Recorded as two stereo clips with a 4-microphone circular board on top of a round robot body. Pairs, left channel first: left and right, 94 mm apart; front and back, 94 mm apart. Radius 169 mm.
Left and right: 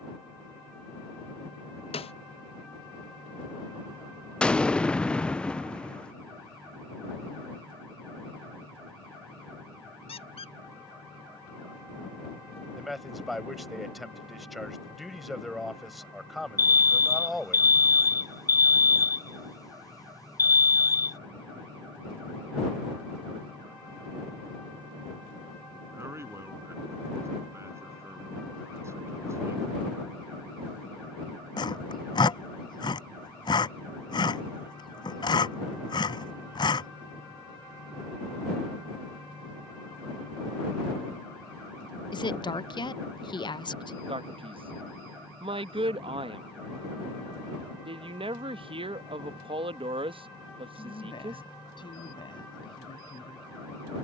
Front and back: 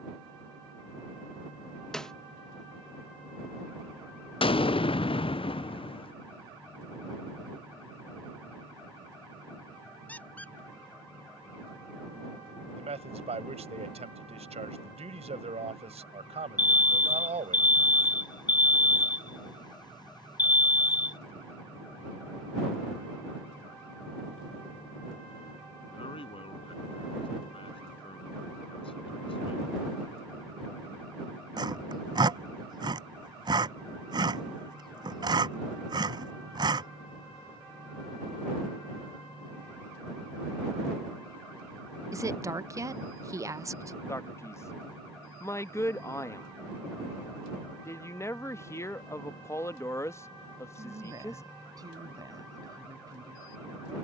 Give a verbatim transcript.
The methods by which they attempt to discharge the duties of their office are commonly, though not always, very well. Is it dark yet? He asked. Socrates, my good Ion, did you never hear of Apollodorus of Cyzicus? Too bad, he repeated.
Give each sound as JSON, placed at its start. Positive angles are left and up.
{"t": 1.9, "sound": "a snare drum", "azimuth_deg": 85}
{"t": 4.4, "sound": "an explosion", "azimuth_deg": 10}
{"t": 10.1, "sound": "a squeak", "azimuth_deg": 75}
{"t": 12.8, "sound": "a man speaking", "azimuth_deg": 180}
{"t": 16.6, "sound": "an alarm", "azimuth_deg": 40}
{"t": 25.9, "sound": "a man speaking", "azimuth_deg": -30}
{"t": 31.6, "sound": "sawing", "azimuth_deg": 135}
{"t": 42.1, "sound": "a woman speaking", "azimuth_deg": 125}
{"t": 44.1, "sound": "a man speaking", "azimuth_deg": -60}
{"t": 50.8, "sound": "a woman speaking", "azimuth_deg": 130}